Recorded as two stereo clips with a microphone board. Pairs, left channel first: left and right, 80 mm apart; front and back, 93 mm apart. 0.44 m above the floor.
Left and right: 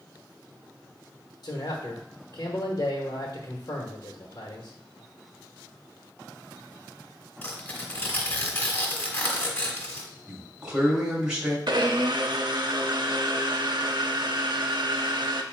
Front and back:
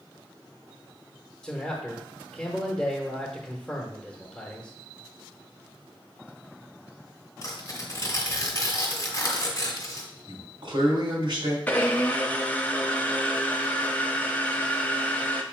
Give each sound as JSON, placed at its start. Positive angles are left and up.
{"t": 1.4, "sound": "a man speaking", "azimuth_deg": 85, "distance_m": 1.2}
{"t": 7.4, "sound": "tearing paper", "azimuth_deg": 35, "distance_m": 1.8}
{"t": 10.3, "sound": "a man speaking", "azimuth_deg": -170, "distance_m": 2.0}
{"t": 11.7, "sound": "a blender", "azimuth_deg": -70, "distance_m": 0.8}